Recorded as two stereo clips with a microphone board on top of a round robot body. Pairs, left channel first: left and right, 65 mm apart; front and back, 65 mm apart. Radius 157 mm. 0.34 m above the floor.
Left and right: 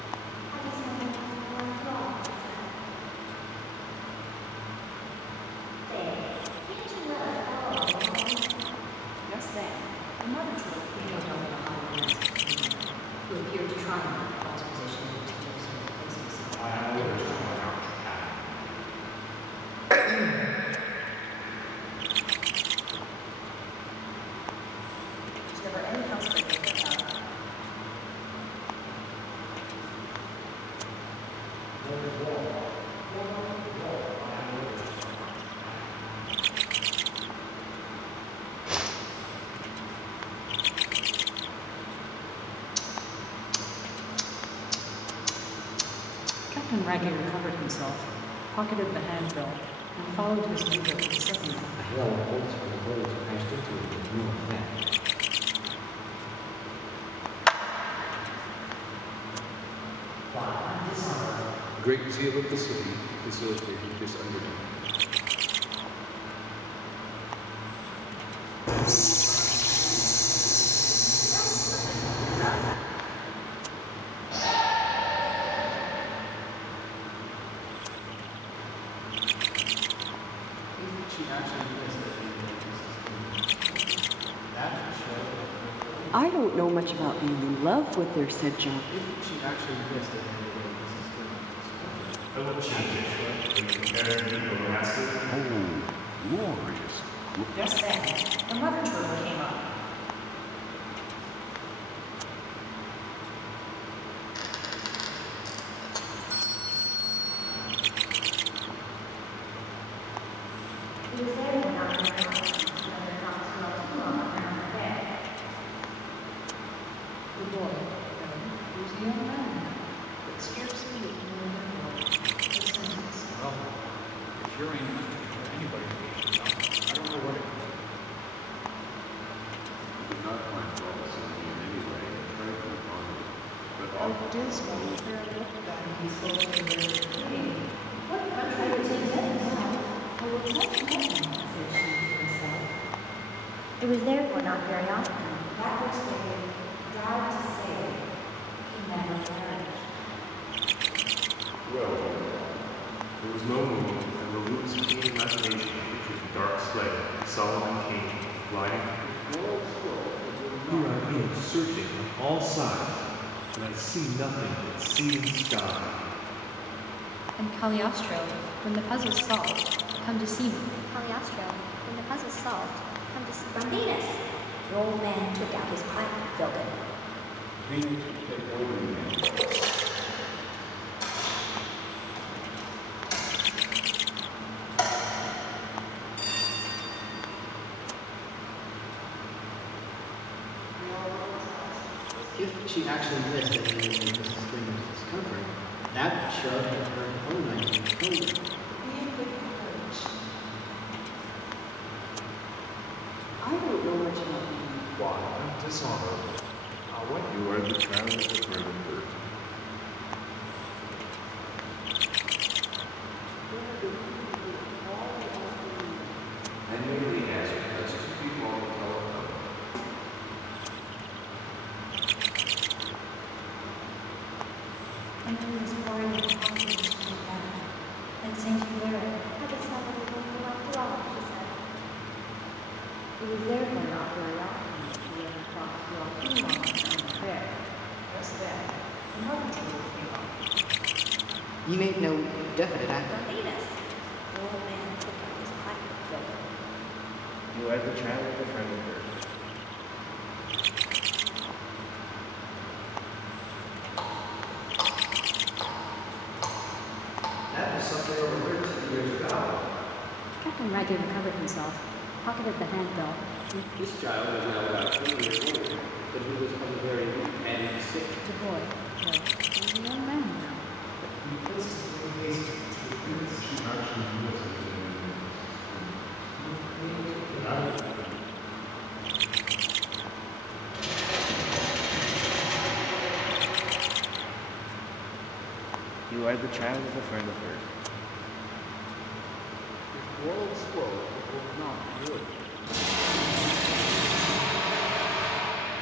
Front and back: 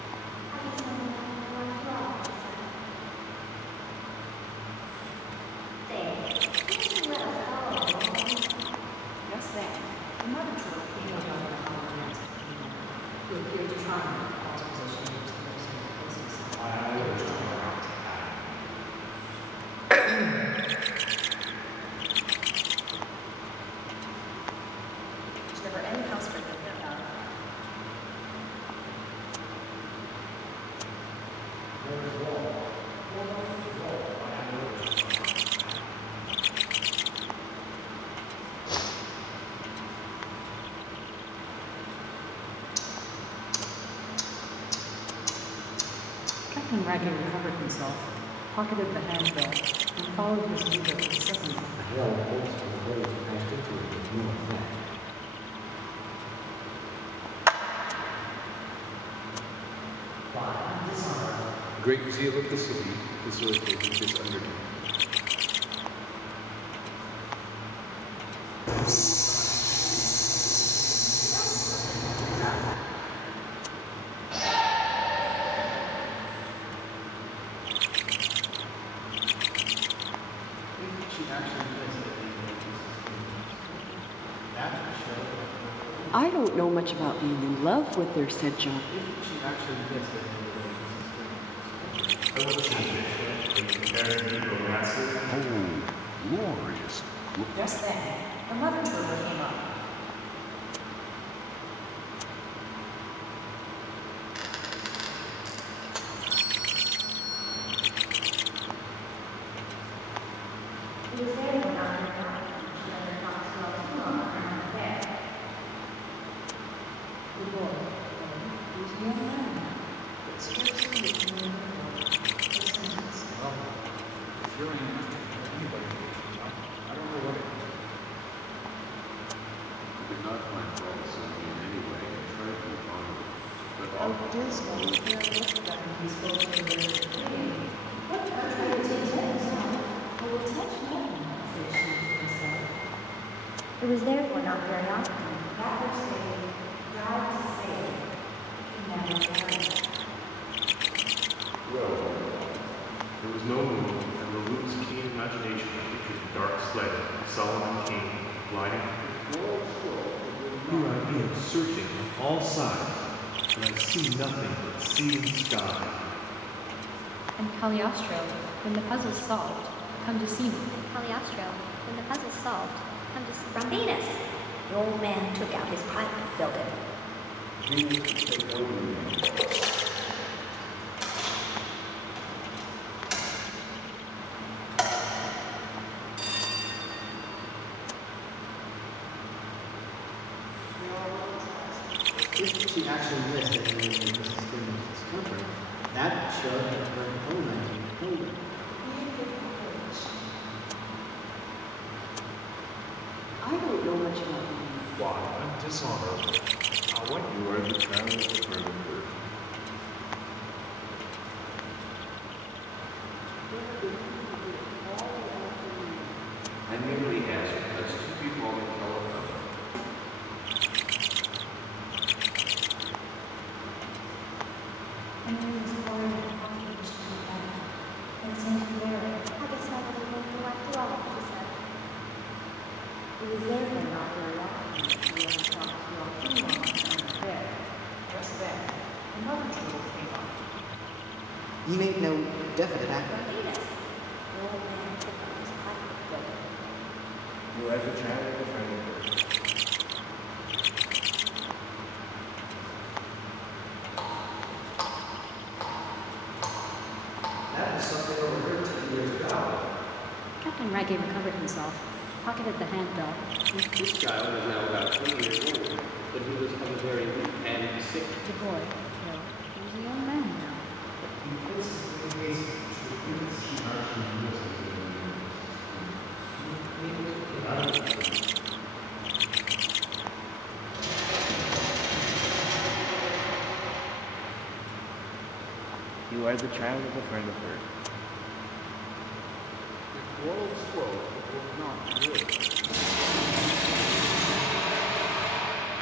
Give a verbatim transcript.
Just then, the mother troll came up out of the hollow nest of the moon, who appeared to triumph at Paul's position and was closer and closer to himself. I always know how to act. There's never any housebreaking here without a fight. There is war. War, war. I always know how to act. Captain Raggy recovered himself, pocketed the handbill, and followed his leader to the second cafe. Well, of course, the words passed into it with no effect. The Great Seal of the city facilitated this undertaking. She actually is the That would show that I don't know much about being in love with her, said John. If she actually is the I will change it. Will you prepare to be romances? Oh, glorious. Just then, the mother turtle came up. It is therefore not very common to let your fox dwell too long around the fair. The boy, Harry, was a young man now, but scarcely with more than one a sentence. Well, it sure ain't much for anybody to be young. I don't know what it is. He did not find fault with Sophie in any way and tried to move on with it. But how dismal the fair looked then. He spoke to the bird of freedom. What country is it himself? I will touch nothing, said she to herself. It was therefore not very often that which they tried to say he never heard. Well, there was no moon, and the loop's keen imagination pictured the dark sled, Solomon King, gliding slow, slow. Here I am, searching on all sides, but I see nothing but sea and sky. And Cagliostro, when the puzzle's solved, come to see me. Cagliostro, when the puzzle's solved, come to see me. From Venus! The old man took out his pipe and filled it. Venus kept wondering me. If she actually is the alien that was sustained in this country, that would show that her colonizing killed her. Being with the birch. I don't know much about being. Why, I'm dishonorable. Ah, what? You are the child of the murdered person. There have been people here all the afternoon. And nobody answered because two people on the telephone. And he was pouring the coffee which came back. And Saint Hilaire. I just know that we're going to wipe you off, she said. It was therefore not very often to let the fox dwell too long around the fair. Just then, the mother turtle came up. You made no definite answer. From Venus. The old man took out his pipe and filled it. You are the child of the murdered person. That was something overheard two years ago. Captain Raggy recovered himself, pocketed the handbill. This child was now about twenty years old, but he was of a very weak and sick. The boy, Harry, was a young man now, but in places they hastened to if she actually was the alien that was sustained. You created the island. You are the child of a friend of hers. If worlds flow, it will not be good.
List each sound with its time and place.
0.5 s a woman speaking: 115° left, 3.5 m; by 2.7 s 150° left, 5.5 m
5.9 s a woman speaking: 85° right, 4 m
9.3 s a woman speaking: 50° right, 1.4 m
10.9 s a woman speaking: 170° right, 3.5 m
16.6 s a man speaking: 150° left, 3.5 m
19.9 s throat clearing: 105° right, 1.6 m
25.5 s a woman speaking: 90° left, 2.0 m
31.8 s a man speaking: 105° left, 3.5 m
34.2 s a man speaking: 55° right, 4.5 m
38.7 s a whoosh: 10° right, 0.6 m
42.8 s ticking: 5° left, 1.0 m
46.5 s a woman speaking: 165° left, 1.4 m
51.8 s a man speaking: 165° left, 2.5 m
57.5 s a clap: 160° left, 0.8 m
60.3 s a man speaking: 165° left, 3 m
61.8 s a man speaking: 130° right, 1.6 m
68.7 s a hiss: 45° left, 0.7 m
74.3 s a shout: 100° left, 2.5 m
80.8 s a man speaking: 65° left, 2.5 m
86.1 s a woman speaking: 55° right, 0.9 m
88.9 s a man speaking: 55° left, 1.8 m
92.3 s a man speaking: 125° right, 4.5 m
95.3 s a man speaking: 80° right, 0.9 m
97.5 s a woman speaking: 165° right, 3 m
104.3 s a squeak: 100° left, 0.9 m
106.1 s a doorbell: 45° right, 4 m
111.1 s a woman speaking: 130° left, 4.5 m
117.3 s a woman speaking: 165° left, 2.5 m
123.3 s a man speaking: 155° left, 2 m
130.0 s a man speaking: 125° right, 1.6 m
134.0 s a woman speaking: 170° right, 1.7 m
135.8 s a woman speaking: 155° left, 4 m
138.6 s a woman speaking: 35° left, 2.5 m
141.7 s a piano: 85° right, 5 m
143.8 s a woman speaking: 30° right, 1.7 m
145.5 s a woman speaking: 65° left, 5 m
151.7 s a man speaking: 170° right, 2 m
153.2 s a man speaking: 60° left, 2.5 m
159.0 s a man speaking: 160° right, 1.9 m
160.7 s a man speaking: 60° right, 1.4 m
167.4 s a woman speaking: 150° left, 1.3 m
170.7 s a woman speaking: 120° right, 1.1 m
173.6 s a woman speaking: 110° right, 1.9 m
177.5 s a man speaking: 160° right, 2.5 m
179.2 s keys jangling: 100° left, 2.5 m
186.2 s a bell: 125° left, 1.6 m
190.7 s a woman speaking: 145° right, 4.5 m
192.4 s a man speaking: 160° left, 2 m
198.7 s a woman speaking: 10° left, 3 m
203.4 s a woman speaking: 70° left, 2 m
205.0 s a man speaking: 85° left, 1.9 m
207.3 s a man speaking: 40° left, 1.3 m
213.5 s a woman speaking: 135° right, 1.5 m
216.7 s a man speaking: 115° right, 3.5 m
219.8 s a snare drum: 125° left, 1.0 m
225.2 s a woman speaking: straight ahead, 3 m
229.4 s a woman speaking: 140° right, 2.5 m
233.2 s a woman speaking: 40° left, 1.4 m
238.1 s a woman speaking: 125° right, 2.5 m
241.7 s a man speaking: 155° left, 1.3 m
243.1 s a woman speaking: 170° left, 2 m
247.5 s a man speaking: 20° left, 1.9 m
254.0 s a running tap: 50° left, 1.7 m
257.5 s a man speaking: 155° left, 5 m
260.4 s a woman speaking: 85° left, 1.2 m
263.8 s a man speaking: 115° right, 2 m
268.2 s a woman speaking: 150° right, 1.0 m
271.2 s a man speaking: 115° left, 4 m
273.0 s a man speaking: 35° left, 5 m
276.7 s a man speaking: 110° left, 5 m
280.7 s dishes clattering: 170° right, 1.8 m
286.1 s a man speaking: 160° right, 0.8 m
289.9 s a man speaking: 115° left, 1.3 m
292.7 s dishes clattering: 130° right, 5 m